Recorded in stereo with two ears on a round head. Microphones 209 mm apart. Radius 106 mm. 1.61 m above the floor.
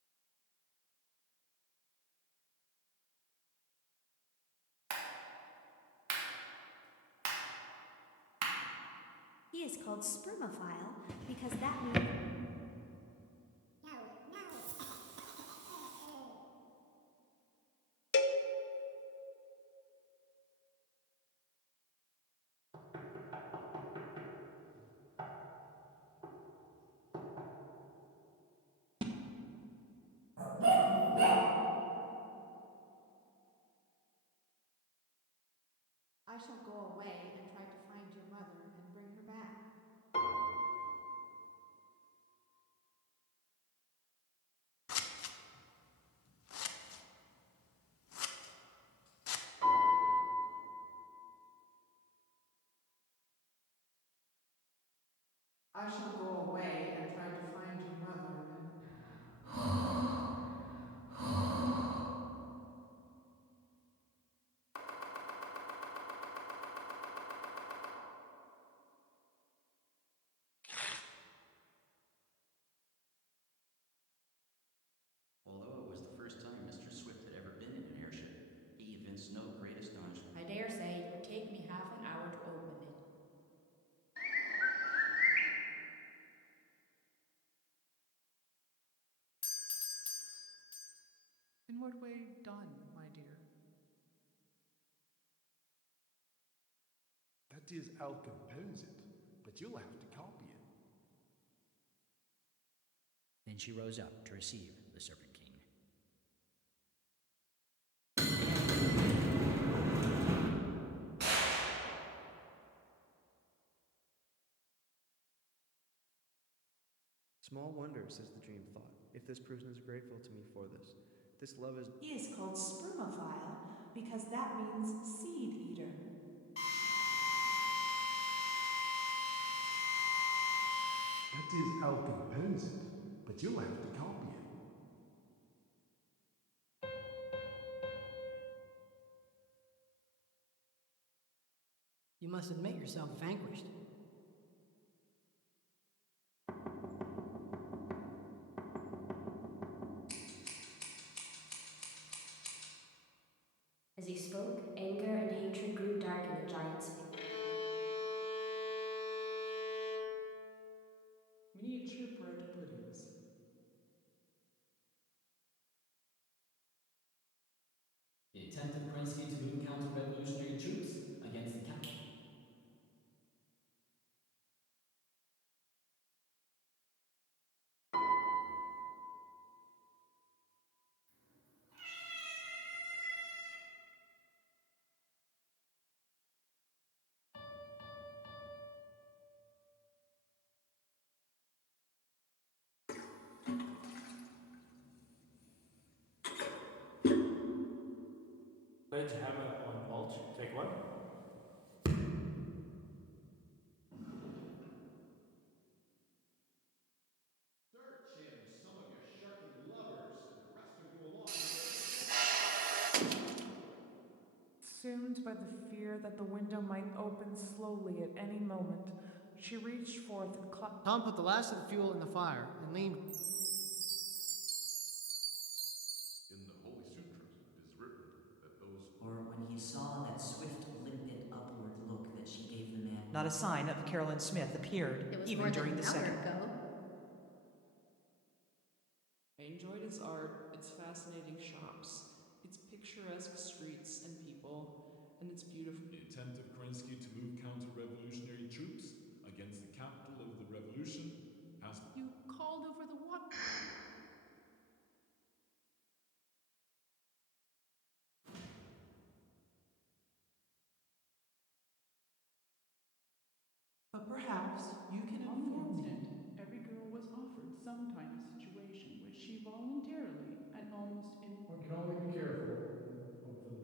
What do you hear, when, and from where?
4.9 s a clap: 85° right, 2 m
9.5 s a woman speaking: 35° left (ahead or behind), 0.7 m
11.1 s a drawer: centre (ahead or behind), 0.7 m
13.8 s a cough: 50° right (ahead or behind), 0.8 m
18.1 s a cowbell: 45° left (ahead or behind), 0.6 m
22.7 s knocking: 20° right (ahead or behind), 1.3 m
29.0 s a splash: 20° right (ahead or behind), 1.0 m
30.4 s a dog barking: 65° right (ahead or behind), 4 m
36.3 s a woman speaking: 20° right (ahead or behind), 0.9 m
40.1 s a piano: 25° left (ahead or behind), 1.7 m
44.9 s scissors: 65° left (ahead or behind), 0.7 m
49.6 s a piano: 60° right (ahead or behind), 3.5 m
55.7 s a woman speaking: 10° left (ahead or behind), 3.5 m
58.8 s breathing: 85° right, 4 m
64.8 s chopping: 60° left (ahead or behind), 1.9 m
70.6 s tearing paper: 5° left (ahead or behind), 0.5 m
75.5 s a man speaking: 80° right, 1.6 m
80.3 s a woman speaking: 30° right (ahead or behind), 1.1 m
84.2 s a bird: 45° left (ahead or behind), 1.5 m
89.4 s a doorbell: 25° left (ahead or behind), 1.2 m
91.7 s a woman speaking: 65° right (ahead or behind), 0.6 m
97.5 s a man speaking: 5° right (ahead or behind), 0.8 m
103.5 s a man speaking: 45° right (ahead or behind), 0.5 m
108.2 s a bell: 15° right (ahead or behind), 1.3 m
111.2 s a gunshot: 50° right (ahead or behind), 3 m
117.4 s a man speaking: 40° right (ahead or behind), 0.6 m
122.0 s a woman speaking: 25° right (ahead or behind), 1.7 m
126.6 s a drill: 25° left (ahead or behind), 4 m
131.3 s a man speaking: 65° right (ahead or behind), 0.8 m
136.8 s a piano: 25° left (ahead or behind), 1.4 m
142.2 s a man speaking: 75° right (ahead or behind), 0.7 m
146.5 s knocking: centre (ahead or behind), 1.1 m
150.1 s scissors: 5° left (ahead or behind), 3 m
154.0 s a woman speaking: centre (ahead or behind), 2.5 m
157.1 s a violin: 25° left (ahead or behind), 1.0 m
161.5 s a woman speaking: 20° left (ahead or behind), 2 m
168.3 s a man speaking: 45° left (ahead or behind), 1.8 m
171.8 s a finger snap: 45° right (ahead or behind), 3 m
177.9 s a piano: 45° left (ahead or behind), 1.7 m
181.1 s a cat meowing: 80° right, 4.5 m
187.3 s a piano: 65° left (ahead or behind), 2 m
192.9 s a toilet flushing: 45° left (ahead or behind), 0.8 m
198.9 s hammering: 20° right (ahead or behind), 1.3 m
203.9 s a drawer: 15° right (ahead or behind), 3.5 m
207.7 s a man speaking: 50° right (ahead or behind), 1.7 m
211.3 s a pop: 35° right (ahead or behind), 0.6 m
214.6 s a woman speaking: 10° right (ahead or behind), 0.9 m
220.8 s a man speaking: 70° right (ahead or behind), 0.5 m
223.1 s a chime: 65° right (ahead or behind), 1.1 m
226.3 s a man speaking: 65° right (ahead or behind), 1.5 m
229.0 s a man speaking: 65° left (ahead or behind), 2 m
233.1 s a man speaking: centre (ahead or behind), 0.7 m
235.1 s a woman speaking: 45° left (ahead or behind), 0.9 m
239.4 s a woman speaking: 25° right (ahead or behind), 1.1 m
245.9 s a man speaking: 40° left (ahead or behind), 1.1 m
251.9 s a woman speaking: 50° right (ahead or behind), 0.6 m
253.3 s a cough: 50° right (ahead or behind), 3 m
258.2 s a whoosh: 55° right (ahead or behind), 2.5 m
263.9 s a woman speaking: 75° right (ahead or behind), 1.4 m
265.3 s a woman speaking: 5° left (ahead or behind), 0.9 m
271.5 s a man speaking: 10° right (ahead or behind), 2.5 m